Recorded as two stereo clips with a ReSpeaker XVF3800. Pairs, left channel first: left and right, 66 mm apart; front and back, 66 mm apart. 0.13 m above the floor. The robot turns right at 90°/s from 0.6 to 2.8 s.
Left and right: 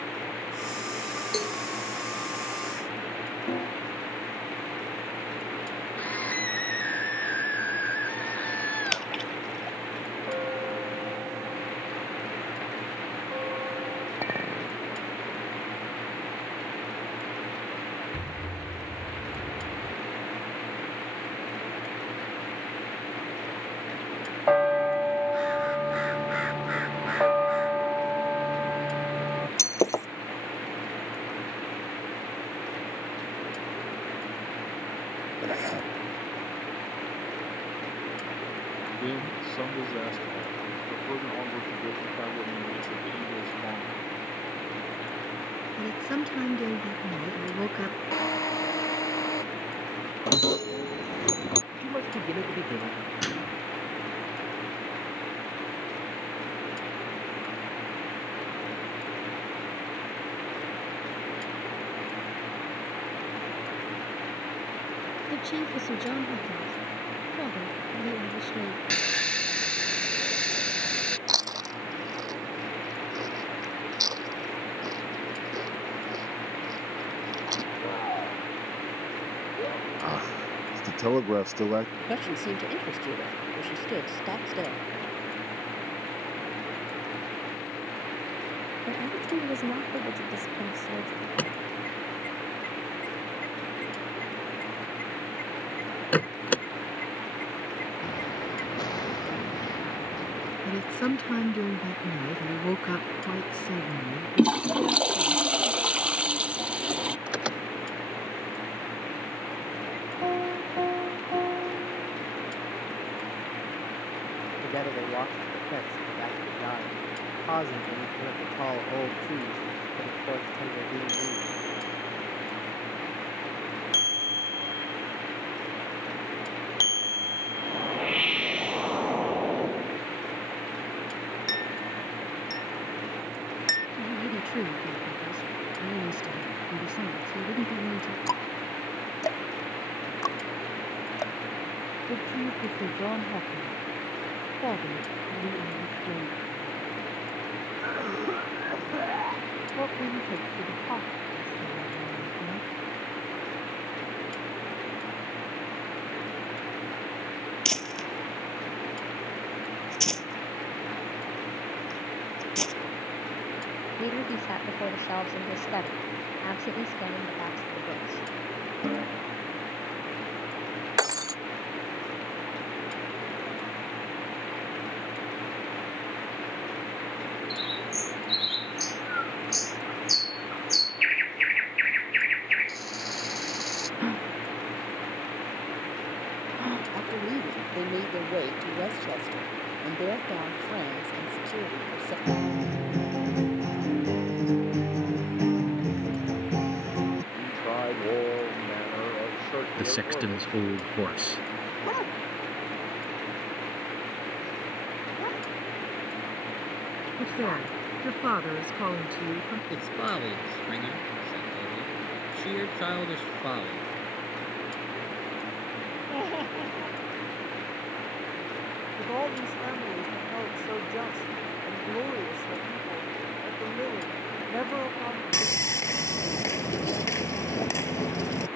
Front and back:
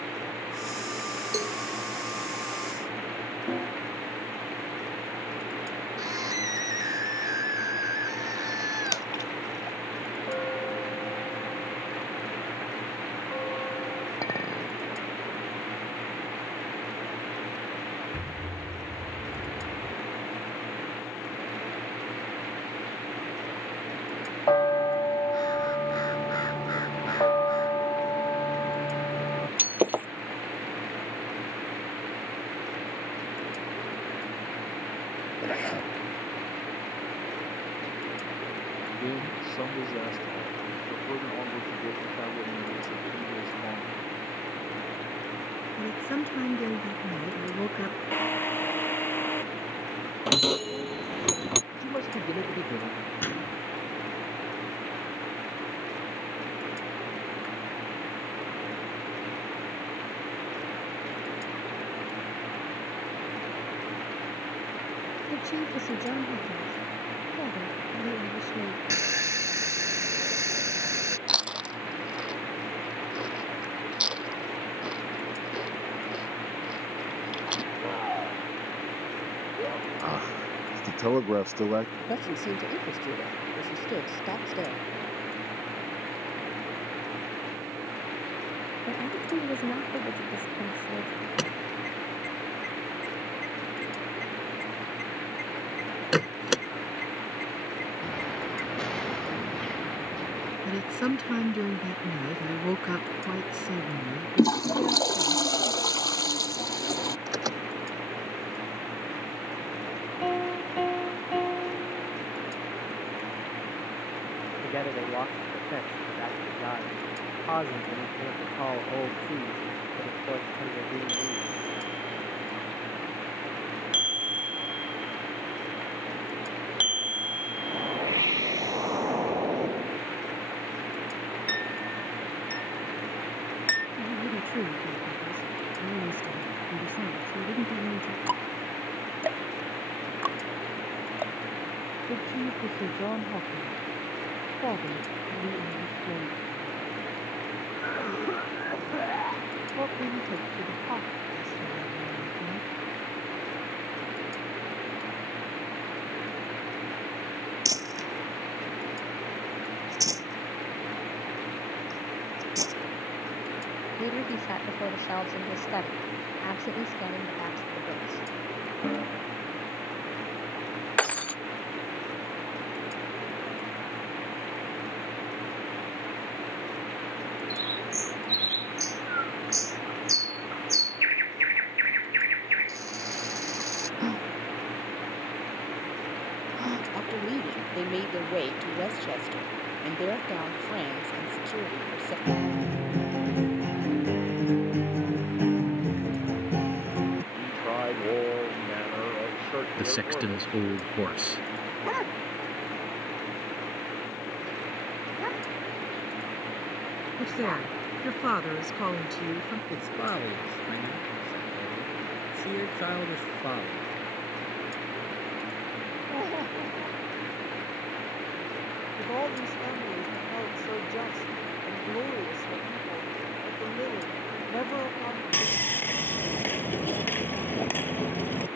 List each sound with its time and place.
1.3 s a cowbell: 170° left; by 1.6 s 170° right
3.5 s a snare drum: 100° left
6.0 s a scream: 155° left
8.9 s a splash: 10° left
10.3 s a bell: 55° right
14.2 s a clink: 35° right
18.1 s an explosion: 70° left
24.5 s a bell: 10° right
29.6 s breaking glass: 125° left
35.4 s a zipper: 70° right
39.0 s a man speaking: 10° left
45.8 s a woman speaking: 25° right
48.1 s a drill: 55° left
50.3 s a bell: 90° left
51.7 s a man speaking: 35° right
53.2 s a microwave: straight ahead
65.3 s a woman speaking: 5° left
68.9 s sawing: 160° left
71.3 s chewing: 105° right
77.8 s a scream: 95° left
80.0 s a man speaking: 130° right
82.0 s a woman speaking: 5° right
88.9 s a woman speaking: 60° right
91.4 s an alarm: 100° left
98.0 s an explosion: 80° left
100.7 s a woman speaking: 125° left
104.4 s a toilet flushing: 20° right
107.3 s an alarm: 165° right
110.2 s a piano: 85° right
114.6 s a man speaking: 60° left
121.1 s a chime: 110° left
127.6 s a whoosh: 165° right
131.5 s a clink: 65° left
134.0 s a woman speaking: 150° right
138.3 s ticking: 120° left
142.1 s a woman speaking: 40° left
147.8 s a cough: 50° right
149.8 s a woman speaking: 150° left
157.7 s crumpling: 170° left
164.0 s a woman speaking: 45° left
168.8 s a snare drum: 60° right
171.0 s breaking glass: 70° right
177.5 s a bird: straight behind
184.0 s a gasp: 155° right
186.9 s a woman speaking: 85° right
192.3 s a guitar: 125° right
197.3 s a man speaking: 105° left
199.8 s a man speaking: 135° right
201.6 s a dog barking: 100° left
207.2 s a woman speaking: 75° right
209.7 s a man speaking: 20° left
216.1 s laughter: 170° right
219.0 s a woman speaking: 15° right
225.3 s sawing: 55° left